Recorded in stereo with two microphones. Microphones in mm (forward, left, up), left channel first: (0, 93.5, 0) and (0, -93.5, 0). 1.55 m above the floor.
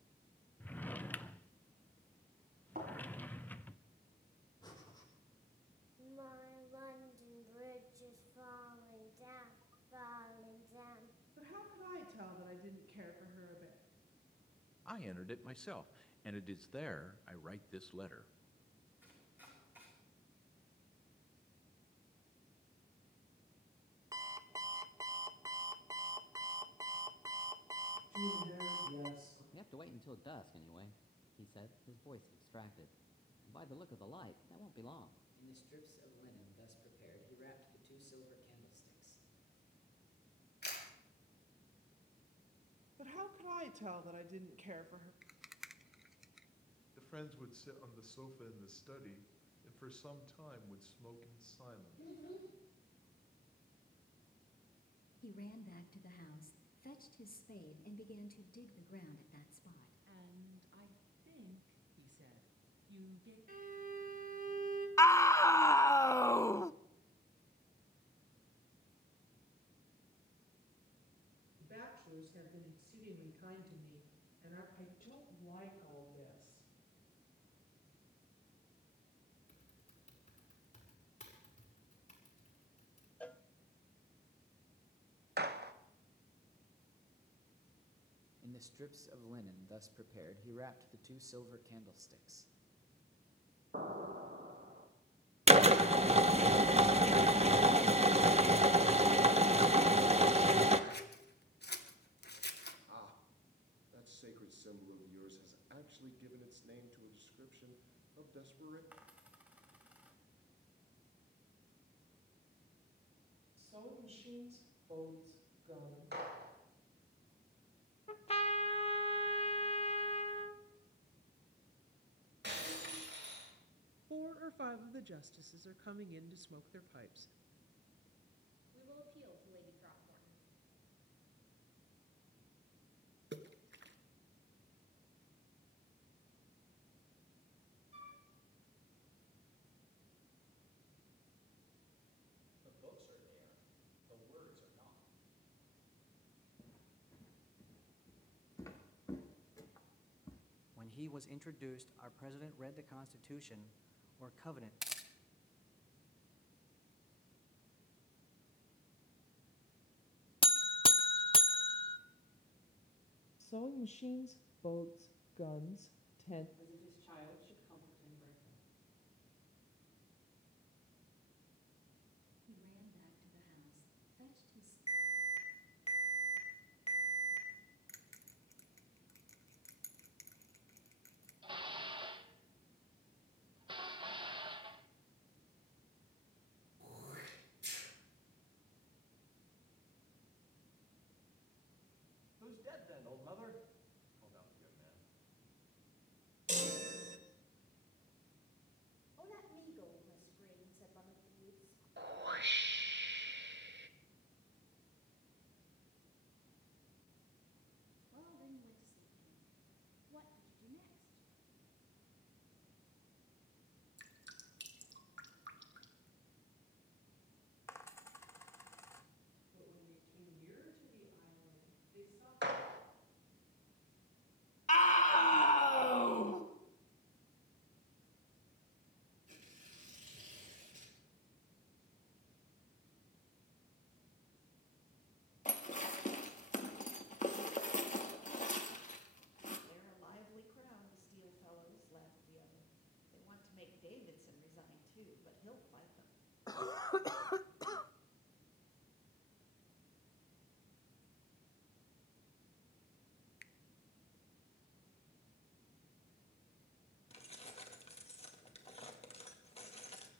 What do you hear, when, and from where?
0.6 s a drawer: 10° left (ahead or behind), 0.6 m
2.8 s a thud: 55° right (ahead or behind), 7.5 m
4.6 s breathing: 25° left (ahead or behind), 5 m
6.0 s singing: 15° right (ahead or behind), 1.7 m
11.4 s a woman speaking: 65° right (ahead or behind), 2.5 m
14.8 s a man speaking: 5° left (ahead or behind), 0.8 m
19.0 s chopping: 10° right (ahead or behind), 6.5 m
24.1 s an alarm clock: 20° right (ahead or behind), 0.8 m
28.1 s a woman speaking: 60° right (ahead or behind), 6 m
29.5 s a man speaking: 25° left (ahead or behind), 0.7 m
35.4 s a man speaking: 70° left (ahead or behind), 4.5 m
40.6 s a camera shutter: 65° left (ahead or behind), 4 m
43.0 s a woman speaking: 40° right (ahead or behind), 1.4 m
45.2 s a rattle: centre (ahead or behind), 0.5 m
47.0 s a man speaking: 5° left (ahead or behind), 1.9 m
52.0 s a child speaking: 70° left (ahead or behind), 6 m
55.2 s a woman speaking: 55° left (ahead or behind), 2 m
60.1 s a woman speaking: 85° right, 1.5 m
63.5 s a violin: 50° right (ahead or behind), 1.6 m
65.0 s a scream: 15° left (ahead or behind), 0.7 m
71.6 s a woman speaking: 65° right (ahead or behind), 8 m
74.7 s a woman speaking: 50° left (ahead or behind), 5.5 m
79.5 s typing on a keyboard: 40° left (ahead or behind), 5.5 m
83.2 s a cowbell: 5° left (ahead or behind), 0.6 m
85.4 s a gunshot: 65° right (ahead or behind), 1.1 m
88.4 s a man speaking: 20° right (ahead or behind), 1.1 m
93.7 s an explosion: 60° right (ahead or behind), 2 m
95.5 s a drill: 35° right (ahead or behind), 1.1 m
100.9 s scissors: 65° left (ahead or behind), 1.5 m
102.9 s a man speaking: 80° right, 2.5 m
108.9 s a dropped coin: 10° right (ahead or behind), 1.9 m
113.6 s a woman speaking: 40° right (ahead or behind), 7 m
116.1 s a gunshot: 65° right (ahead or behind), 4.5 m
118.1 s a trumpet: 35° left (ahead or behind), 1.2 m
122.4 s breaking glass: 75° right (ahead or behind), 4 m
124.1 s a woman speaking: 85° right, 0.7 m
128.7 s a woman speaking: 80° right, 3.5 m
133.3 s a splash: 75° right (ahead or behind), 1.1 m
137.9 s a flute: 40° right (ahead or behind), 6.5 m
142.6 s a man speaking: 35° right (ahead or behind), 6.5 m
146.6 s footsteps: 15° left (ahead or behind), 3 m
150.8 s a man speaking: centre (ahead or behind), 0.8 m
154.8 s a camera shutter: centre (ahead or behind), 1.3 m
160.4 s a buzzer: 30° left (ahead or behind), 0.6 m
163.4 s a woman speaking: 40° left (ahead or behind), 0.6 m
166.6 s a woman speaking: 15° left (ahead or behind), 5.5 m
172.5 s a woman speaking: 65° right (ahead or behind), 4.5 m
174.9 s an alarm: 35° left (ahead or behind), 2.5 m
177.9 s a bell: 15° left (ahead or behind), 1.1 m
181.4 s dishes clattering: 25° right (ahead or behind), 0.8 m
186.8 s throat clearing: 85° right, 6.5 m
192.4 s a man speaking: 20° right (ahead or behind), 3.5 m
196.5 s a chime: 45° right (ahead or behind), 1.7 m
199.2 s a woman speaking: 10° left (ahead or behind), 5.5 m
202.0 s a whoosh: 75° right (ahead or behind), 1.1 m
208.1 s a woman speaking: 70° right (ahead or behind), 2.5 m
214.0 s dripping: 80° right, 1.8 m
217.7 s a dropped coin: 15° left (ahead or behind), 0.9 m
219.5 s a woman speaking: 70° right (ahead or behind), 9.5 m
222.4 s a gunshot: 75° right (ahead or behind), 2.5 m
224.7 s a scream: 45° left (ahead or behind), 3 m
229.3 s tearing paper: 45° right (ahead or behind), 3.5 m
235.4 s dishes clattering: 45° left (ahead or behind), 1.8 m
239.7 s a woman speaking: 35° left (ahead or behind), 2.5 m
246.5 s a cough: 20° left (ahead or behind), 0.6 m
253.4 s a finger snap: 65° left (ahead or behind), 0.6 m
257.1 s keys jangling: 35° left (ahead or behind), 2.0 m